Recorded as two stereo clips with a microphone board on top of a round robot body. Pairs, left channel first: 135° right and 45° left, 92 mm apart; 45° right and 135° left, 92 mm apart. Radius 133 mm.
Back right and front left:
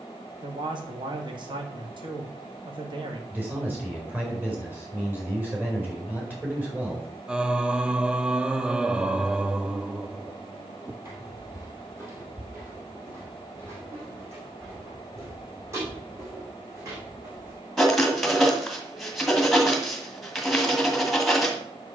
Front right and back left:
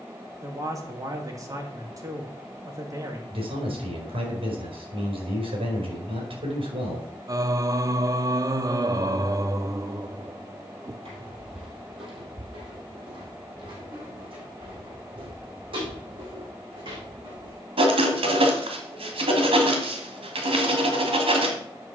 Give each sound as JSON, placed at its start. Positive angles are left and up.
{"t": 0.4, "sound": "a man speaking", "azimuth_deg": 80, "distance_m": 2.0}
{"t": 3.3, "sound": "a man speaking", "azimuth_deg": 115, "distance_m": 4.5}
{"t": 7.3, "sound": "singing", "azimuth_deg": 120, "distance_m": 0.8}
{"t": 11.1, "sound": "footsteps", "azimuth_deg": 110, "distance_m": 2.0}
{"t": 17.8, "sound": "writing", "azimuth_deg": 140, "distance_m": 2.0}